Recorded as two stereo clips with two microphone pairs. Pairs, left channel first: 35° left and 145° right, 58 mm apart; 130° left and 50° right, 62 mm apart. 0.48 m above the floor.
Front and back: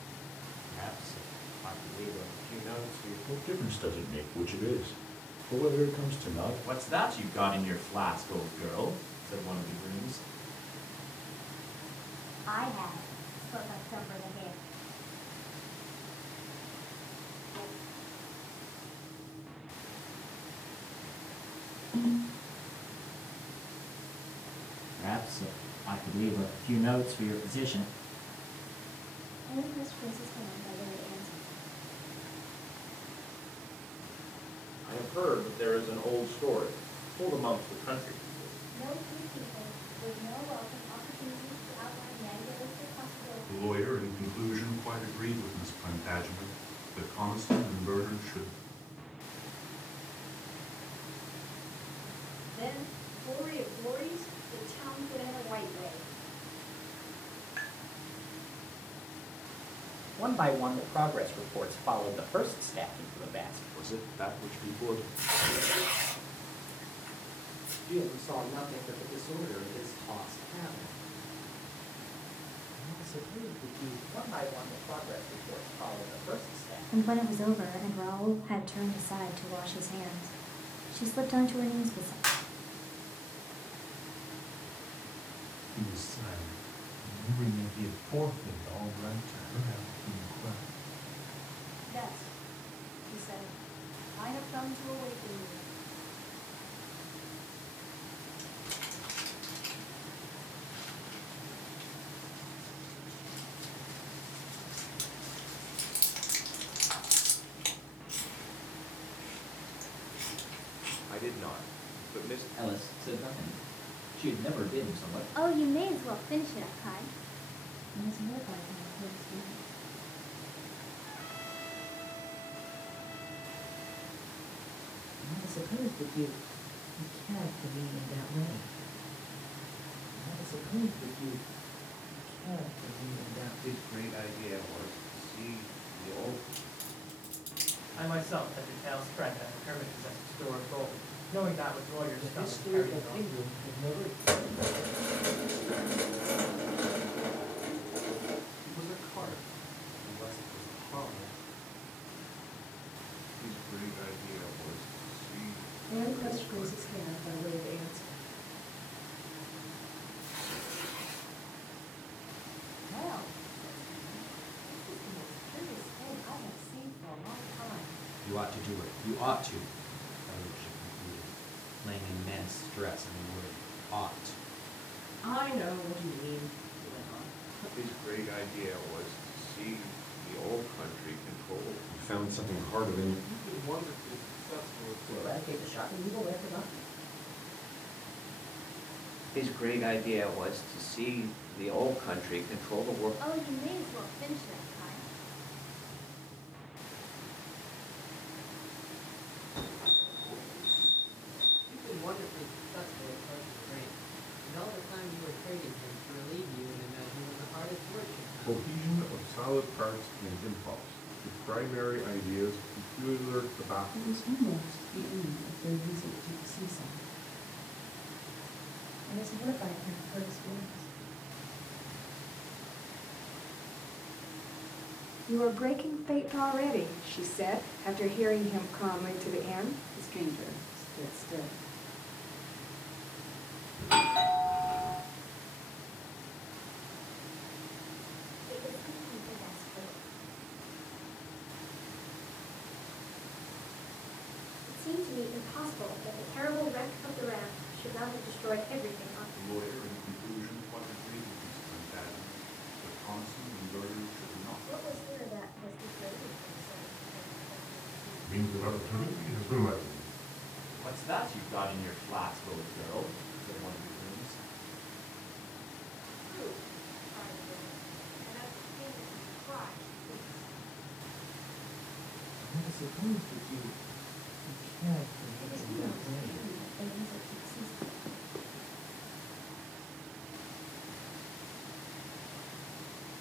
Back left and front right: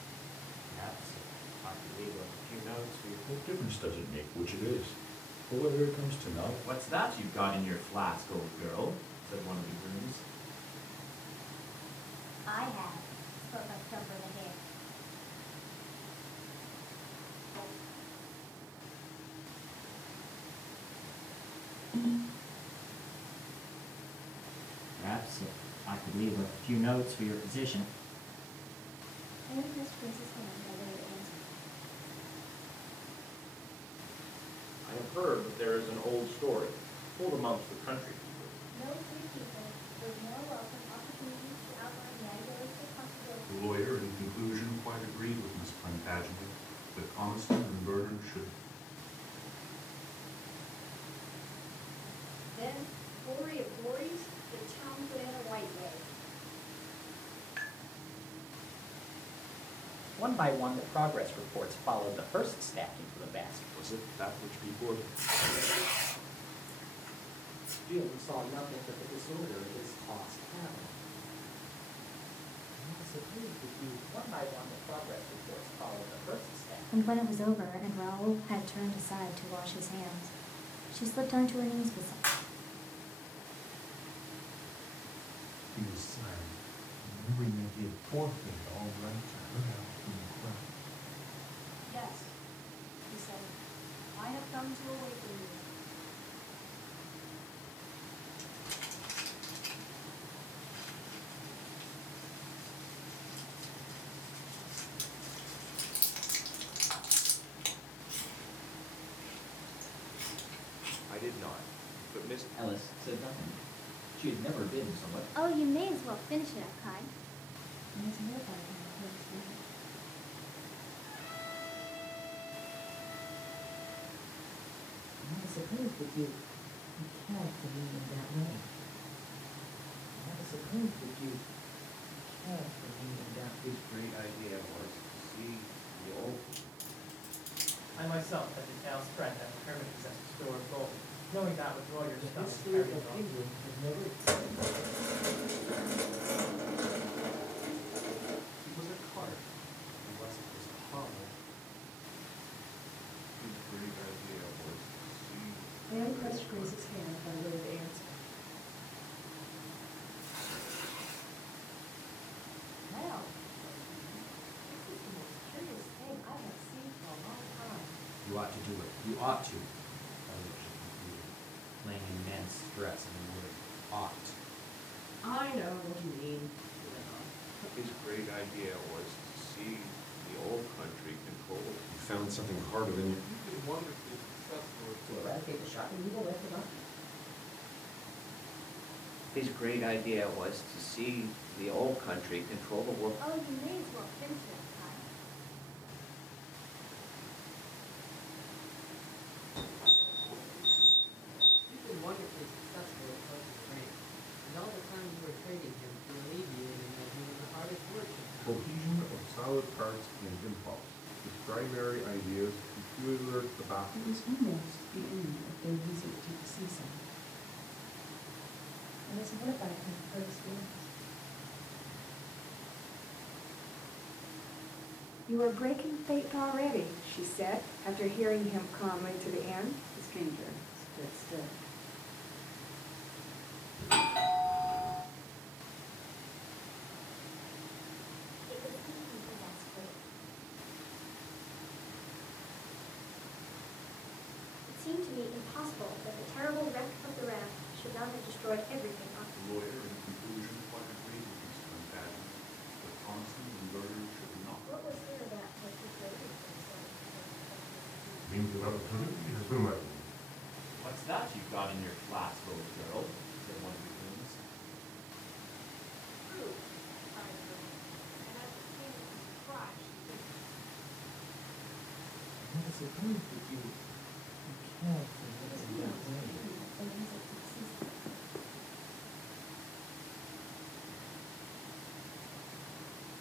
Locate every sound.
0.7 s a man speaking: 50° right, 1.1 m; by 3.2 s 75° left, 1.0 m
3.3 s a man speaking: 80° left, 2 m
6.6 s a man speaking: 130° left, 1.4 m
12.5 s a woman speaking: 75° left, 2 m
17.6 s a snare drum: 110° left, 1.5 m
21.9 s a ringtone: 160° right, 1.1 m
25.0 s a man speaking: 75° left, 3.5 m
29.5 s a woman speaking: 115° left, 1.7 m
34.8 s a man speaking: 75° left, 1.1 m
38.7 s a woman speaking: 110° left, 2.5 m
43.5 s a man speaking: 125° left, 2.5 m
47.5 s a snare drum: 105° left, 1.6 m
52.5 s a woman speaking: 75° left, 3 m
57.6 s tapping: 150° right, 1.1 m
60.2 s a man speaking: 175° right, 0.8 m
63.8 s a man speaking: 30° left, 0.7 m
65.2 s tearing paper: 165° left, 1.5 m
67.9 s a man speaking: 100° left, 1.4 m
72.8 s a man speaking: 60° right, 1.0 m
74.1 s a man speaking: 75° left, 1.3 m
76.9 s a woman speaking: straight behind, 0.7 m
82.2 s a clap: 110° left, 1.0 m
85.8 s a man speaking: 120° left, 2.5 m
91.9 s a woman speaking: 165° right, 1.0 m
98.4 s crumpling: 90° left, 2.0 m
105.0 s chewing: 90° left, 1.5 m
111.1 s a man speaking: 15° left, 0.7 m
112.5 s a man speaking: 170° left, 1.3 m
115.3 s a woman speaking: 60° left, 0.7 m
117.9 s a woman speaking: 70° left, 3 m
121.0 s a trumpet: 75° left, 2 m
125.2 s a man speaking: 40° right, 1.3 m
130.2 s a man speaking: 170° right, 1.5 m
133.6 s a man speaking: 130° left, 1.4 m
136.5 s a crack: 95° left, 2.5 m
138.0 s a man speaking: 125° left, 1.9 m
142.2 s a man speaking: 50° right, 1.0 m
144.2 s keys jangling: 90° right, 0.9 m
148.7 s a man speaking: 50° left, 1.4 m
153.4 s a man speaking: 110° left, 3 m
155.9 s a woman speaking: 70° left, 3 m
160.2 s tearing paper: 95° left, 2.5 m
162.9 s a woman speaking: 10° left, 0.8 m
168.2 s a man speaking: 20° right, 1.0 m
175.2 s a woman speaking: 75° left, 2.5 m
177.8 s a man speaking: 50° left, 0.9 m
181.9 s a man speaking: 45° left, 1.0 m
183.3 s a man speaking: 75° left, 2 m
185.1 s a man speaking: 65° left, 2 m
189.3 s a man speaking: 65° left, 1.0 m
193.2 s a woman speaking: 35° right, 0.8 m
199.6 s a fire alarm: 75° left, 2 m
201.7 s a man speaking: 95° left, 2 m
208.4 s a man speaking: 100° left, 2.5 m
213.9 s a woman speaking: 85° left, 2 m
219.1 s a woman speaking: 110° left, 2.5 m
225.3 s a woman speaking: 90° left, 0.9 m
230.0 s a woman speaking: 70° right, 0.9 m
233.8 s a doorbell: 170° left, 1.5 m
238.5 s a woman speaking: 165° right, 1.7 m
244.7 s a woman speaking: 55° left, 1.6 m
249.3 s a man speaking: 55° left, 1.1 m
254.7 s a woman speaking: 115° left, 2 m
258.3 s a man speaking: 145° left, 2.0 m
260.8 s a man speaking: 70° left, 3 m
266.2 s a woman speaking: 95° left, 3 m
272.4 s a man speaking: 170° left, 1.1 m
275.4 s a woman speaking: 115° left, 2.5 m
277.8 s knocking: 160° left, 0.5 m